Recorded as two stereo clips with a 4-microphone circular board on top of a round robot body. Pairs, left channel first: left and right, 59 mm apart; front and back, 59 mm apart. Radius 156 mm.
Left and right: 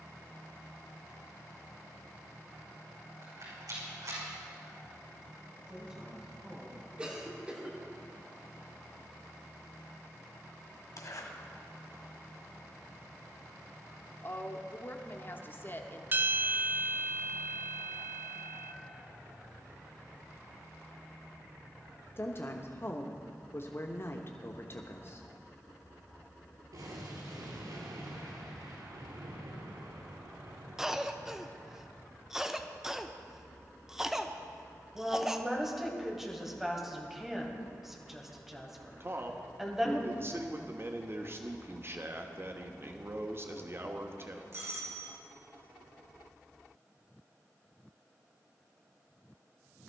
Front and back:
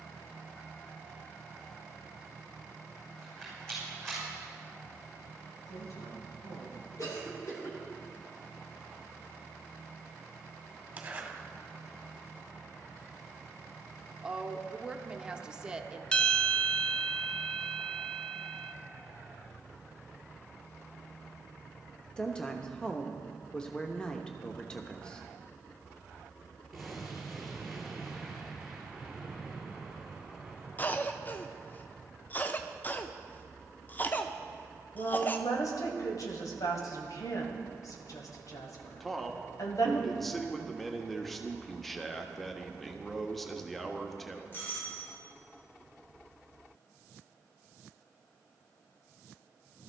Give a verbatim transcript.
非常厚。Oh, the workman has to sit in. Sometimes home was where night overtook us. Well, let us take pictures as fast as you can, suggested Jasper. Tom, and then who did sitting with the men in their sleeping shack that evening rose as the hour of ten.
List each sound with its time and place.
3.2 s a rattle: 80° right, 6 m
5.7 s a woman speaking: 15° right, 6.5 m
7.0 s a cough: 20° right, 5 m
11.0 s a zipper: 110° left, 1.8 m
14.2 s a woman speaking: 110° left, 1.3 m
16.1 s a bell: 65° right, 1.0 m
22.2 s a woman speaking: 70° left, 1.2 m
26.7 s an explosion: 90° right, 2.5 m
30.8 s a cough: 15° right, 0.9 m
35.0 s a woman speaking: 5° right, 2.5 m
39.0 s a man speaking: 85° right, 1.2 m
44.5 s a doorbell: 50° right, 3 m